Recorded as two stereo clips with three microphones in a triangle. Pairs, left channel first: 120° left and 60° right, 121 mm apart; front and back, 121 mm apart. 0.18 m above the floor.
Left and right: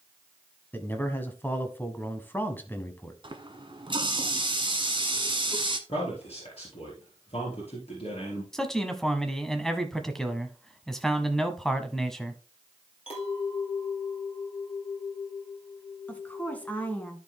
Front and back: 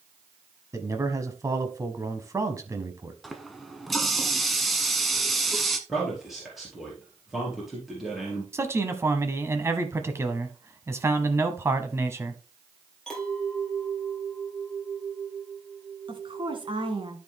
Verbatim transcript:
that never has a fall of full-grown frogs been reported. Proud of this exploit, Vampa took the dead animal. Such uniformity in every particular is found in no part of nature. Of course I am.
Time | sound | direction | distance
0.7 | a man speaking | 170° left | 1.3 m
3.2 | a running tap | 90° right | 1.2 m
5.9 | a man speaking | 95° left | 4 m
8.5 | a man speaking | 160° right | 1.0 m
13.1 | a clink | 85° left | 3.5 m
16.1 | a woman speaking | 170° right | 1.8 m